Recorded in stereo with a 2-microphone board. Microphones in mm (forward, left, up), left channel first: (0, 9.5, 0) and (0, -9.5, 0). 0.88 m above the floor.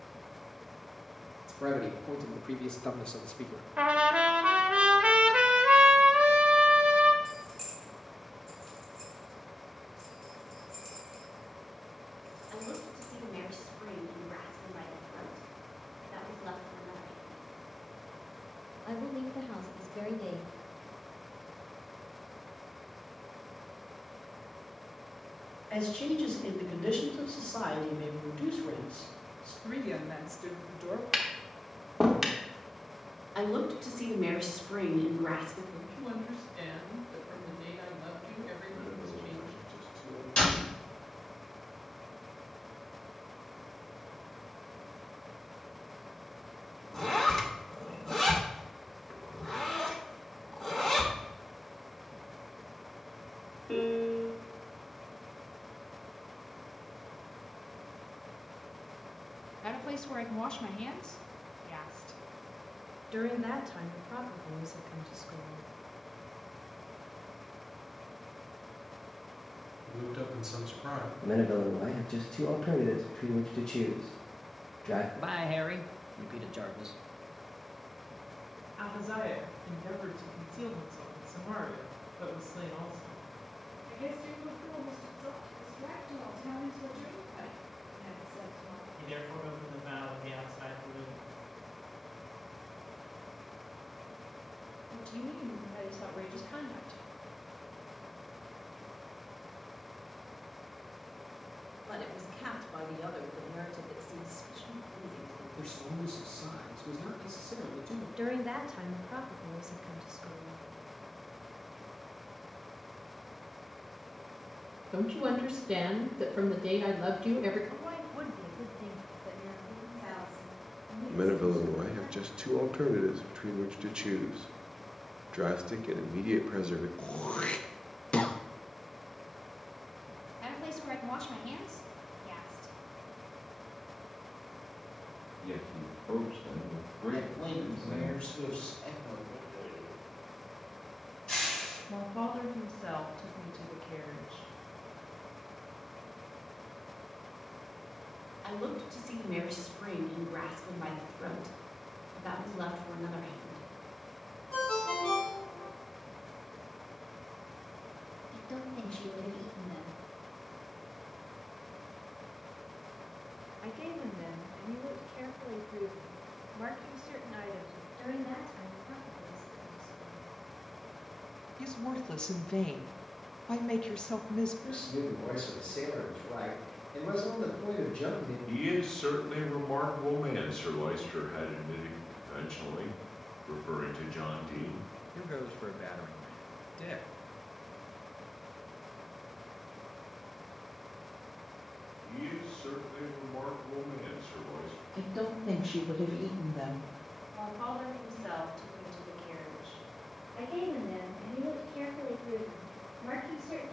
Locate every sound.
1.5 s a man speaking: centre (ahead or behind), 1.5 m; by 3.6 s 55° left (ahead or behind), 0.8 m
3.8 s a trumpet: 80° right, 0.6 m
7.2 s keys jangling: 25° left (ahead or behind), 2.0 m
12.5 s a woman speaking: 50° left (ahead or behind), 2.0 m
18.9 s a woman speaking: 30° left (ahead or behind), 1.0 m
25.7 s a man speaking: 60° left (ahead or behind), 2 m
29.6 s a woman speaking: 10° left (ahead or behind), 0.9 m
31.1 s tapping: 15° right (ahead or behind), 1.1 m
33.4 s a woman speaking: 15° left (ahead or behind), 2 m
35.7 s a woman speaking: centre (ahead or behind), 2.5 m
38.7 s a man speaking: 30° left (ahead or behind), 4 m
40.4 s a door slam: 65° left (ahead or behind), 2 m
46.9 s a zipper: 25° left (ahead or behind), 1.2 m
53.7 s a piano: 45° left (ahead or behind), 1.5 m
59.6 s a woman speaking: 35° left (ahead or behind), 0.7 m
63.1 s a woman speaking: 15° right (ahead or behind), 1.0 m
69.9 s a man speaking: 25° right (ahead or behind), 2.0 m
71.2 s a man speaking: 40° left (ahead or behind), 0.7 m
75.2 s a man speaking: 25° right (ahead or behind), 0.5 m
78.8 s a woman speaking: 25° left (ahead or behind), 1.2 m
83.9 s a woman speaking: 15° right (ahead or behind), 1.8 m
89.0 s a man speaking: 5° right (ahead or behind), 2.5 m
94.9 s a woman speaking: 65° left (ahead or behind), 1.5 m
101.9 s a woman speaking: 15° left (ahead or behind), 1.5 m
105.6 s a man speaking: 45° left (ahead or behind), 1.1 m
108.2 s a woman speaking: 40° right (ahead or behind), 0.8 m
114.9 s a woman speaking: 30° right (ahead or behind), 0.9 m
117.7 s a woman speaking: 40° right (ahead or behind), 1.0 m
119.2 s a woman speaking: 25° left (ahead or behind), 1.8 m
121.1 s a man speaking: 50° right (ahead or behind), 0.6 m
127.0 s throat clearing: 60° left (ahead or behind), 0.5 m
130.4 s a woman speaking: 30° left (ahead or behind), 1.2 m
135.4 s a man speaking: 40° left (ahead or behind), 1.1 m
137.1 s a man speaking: 65° left (ahead or behind), 2 m
139.3 s a rattle: 35° left (ahead or behind), 2.5 m
141.9 s a woman speaking: 30° left (ahead or behind), 0.9 m
148.4 s a woman speaking: 15° left (ahead or behind), 1.9 m
154.5 s a ringtone: 80° left, 3.5 m
158.3 s a woman speaking: 35° left (ahead or behind), 1.6 m
163.6 s a woman speaking: 30° right (ahead or behind), 0.8 m
168.0 s a woman speaking: 45° left (ahead or behind), 3.5 m
171.6 s a woman speaking: 35° left (ahead or behind), 0.6 m
174.6 s a man speaking: 65° left (ahead or behind), 1.8 m
178.5 s a man speaking: 30° left (ahead or behind), 1.0 m
185.2 s a man speaking: 50° left (ahead or behind), 0.6 m
192.1 s a man speaking: 60° left (ahead or behind), 1.5 m
194.9 s a woman speaking: 5° left (ahead or behind), 1.6 m
197.3 s a woman speaking: 15° left (ahead or behind), 1.9 m
200.3 s a woman speaking: 10° left (ahead or behind), 3.5 m